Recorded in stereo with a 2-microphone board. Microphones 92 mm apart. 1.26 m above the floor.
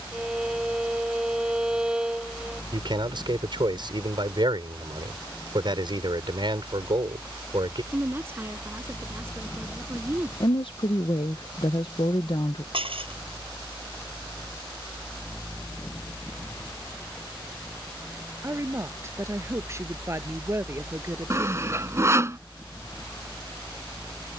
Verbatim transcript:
You cannot escape a choice even by burying the money, for that is either a demand for gold or a gift. In the next higher class of the Basco Theater or you. In this pretty wave that has floated down to... I remarked that I hoped she would find me worthy of her good opinion.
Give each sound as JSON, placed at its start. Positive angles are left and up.
{"t": 0.1, "sound": "a violin", "side_deg": -10}
{"t": 2.7, "sound": "a man speaking", "side_deg": -60}
{"t": 7.9, "sound": "a woman speaking", "side_deg": -25}
{"t": 10.4, "sound": "a woman speaking", "side_deg": 65}
{"t": 12.7, "sound": "dishes clattering", "side_deg": -80}
{"t": 18.4, "sound": "a woman speaking", "side_deg": -30}
{"t": 21.3, "sound": "sawing", "side_deg": -35}